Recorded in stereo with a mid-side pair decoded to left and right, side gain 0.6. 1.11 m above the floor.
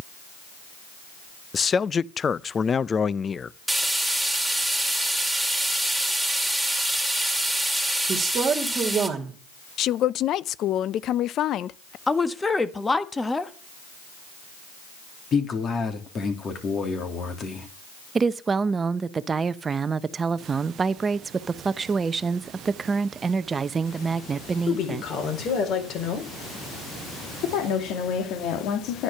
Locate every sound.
1.5 s a man speaking: 30° left, 0.5 m
3.7 s frying: straight ahead, 2.5 m
8.1 s a woman speaking: 40° right, 2.5 m
9.8 s a woman speaking: 55° left, 0.6 m
12.1 s a woman speaking: 15° left, 1.2 m
15.3 s a man speaking: 40° left, 3 m
18.1 s a woman speaking: 30° right, 0.7 m
24.7 s a woman speaking: 55° left, 4.5 m
27.4 s a woman speaking: 70° left, 2 m